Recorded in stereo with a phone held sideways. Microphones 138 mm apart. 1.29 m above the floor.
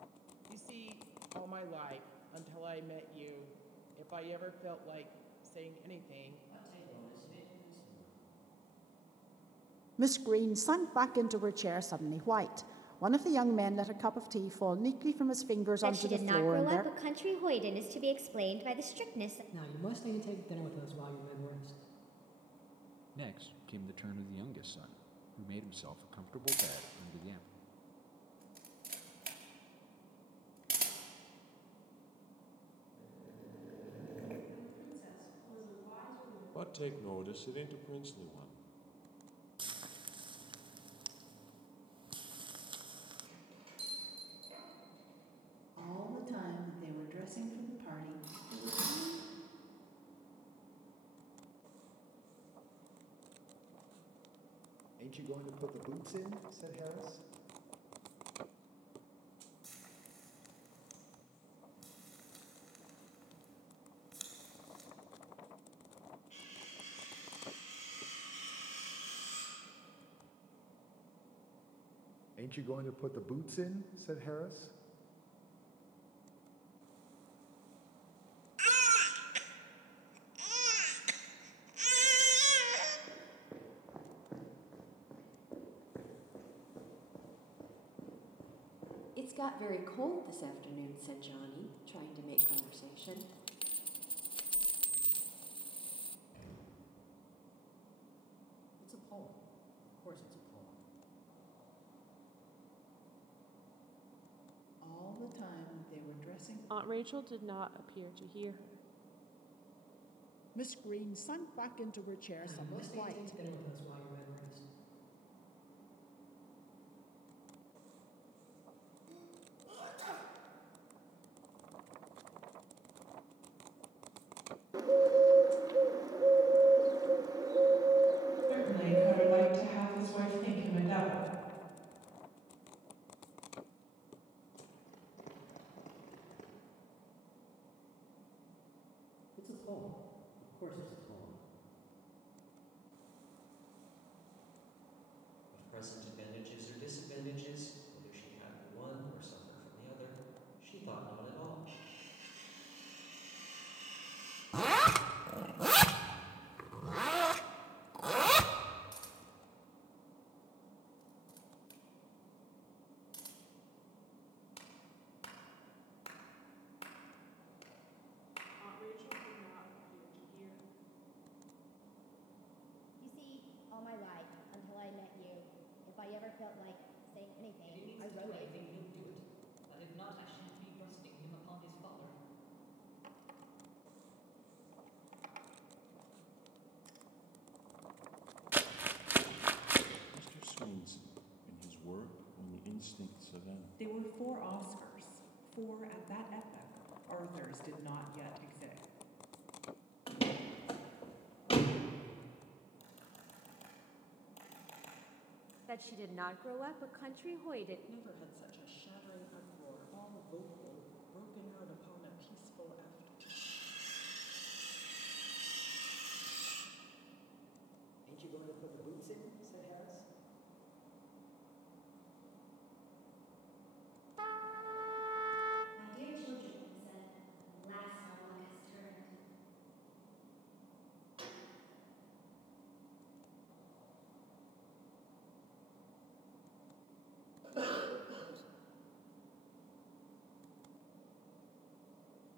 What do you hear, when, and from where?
0.5 s a woman speaking: 50° right (ahead or behind), 1.1 m
6.5 s a man speaking: 80° left, 9.5 m
10.0 s a woman speaking: 25° right (ahead or behind), 0.7 m
15.8 s a woman speaking: 55° right (ahead or behind), 1.1 m
19.5 s a man speaking: 40° left (ahead or behind), 1.7 m
23.1 s a man speaking: 35° right (ahead or behind), 0.7 m
26.5 s a camera shutter: 85° right, 2.5 m
33.0 s boiling: 10° right (ahead or behind), 4 m
34.5 s a woman speaking: 80° left, 9.5 m
36.5 s a man speaking: 40° left (ahead or behind), 1.4 m
39.6 s frying: 35° right (ahead or behind), 0.7 m
43.2 s a bell: 40° right (ahead or behind), 5.5 m
45.8 s a woman speaking: 85° right, 3 m
48.2 s cutlery clinking: 10° right (ahead or behind), 8 m
55.0 s a man speaking: 60° right (ahead or behind), 1.9 m
59.6 s frying: 5° left (ahead or behind), 3 m
66.3 s cutlery clinking: 55° left (ahead or behind), 7 m
72.4 s a man speaking: 15° left (ahead or behind), 1.1 m
78.6 s a baby crying: 55° right (ahead or behind), 0.9 m
83.1 s footsteps: 15° right (ahead or behind), 4.5 m; by 89.0 s 45° left (ahead or behind), 5 m
89.2 s a woman speaking: 35° left (ahead or behind), 2 m
92.4 s a dropped coin: 40° left (ahead or behind), 0.7 m
96.3 s an explosion: 85° left, 5.5 m
98.8 s a man speaking: 30° left (ahead or behind), 3 m
104.8 s a woman speaking: 70° left (ahead or behind), 2.5 m
106.7 s a woman speaking: 35° right (ahead or behind), 0.6 m
110.5 s a woman speaking: 75° left (ahead or behind), 0.7 m
112.4 s a man speaking: 90° left, 5 m
119.1 s a sneeze: 50° right (ahead or behind), 3.5 m
124.7 s a bird: 25° right (ahead or behind), 0.8 m
128.5 s a woman speaking: 45° left (ahead or behind), 9.5 m
134.5 s running footsteps: 55° left (ahead or behind), 3 m; by 136.5 s 60° left (ahead or behind), 4.5 m
139.4 s a man speaking: 70° left (ahead or behind), 3 m
145.5 s a man speaking: 65° left (ahead or behind), 5.5 m
151.7 s cutlery clinking: 55° right (ahead or behind), 5 m
154.5 s a zipper: centre (ahead or behind), 1.0 m
158.9 s a camera shutter: 30° left (ahead or behind), 2.5 m
164.6 s a clap: 45° left (ahead or behind), 3.5 m
168.6 s a woman speaking: 5° left (ahead or behind), 5.5 m
173.0 s a woman speaking: 55° left (ahead or behind), 1.3 m
177.7 s a man speaking: 50° left (ahead or behind), 6.5 m
183.0 s a running tap: 65° right (ahead or behind), 1.2 m
188.5 s crumpling: 15° right (ahead or behind), 0.8 m
190.1 s a man speaking: 70° left (ahead or behind), 1.7 m
193.8 s a woman speaking: 80° left, 2.5 m
200.1 s a door slam: 40° left (ahead or behind), 1.5 m
202.8 s typing on a keyboard: 55° left (ahead or behind), 5.5 m
205.7 s a woman speaking: 15° right (ahead or behind), 1.2 m
207.9 s a woman speaking: 40° left (ahead or behind), 2.5 m
213.2 s cutlery clinking: 50° right (ahead or behind), 2 m
218.1 s a man speaking: 55° left (ahead or behind), 3.5 m
224.2 s a trumpet: 35° right (ahead or behind), 1.0 m
225.8 s a woman speaking: 70° left (ahead or behind), 7 m
231.2 s a gunshot: 40° right (ahead or behind), 3.5 m
237.4 s a cough: 40° right (ahead or behind), 1.6 m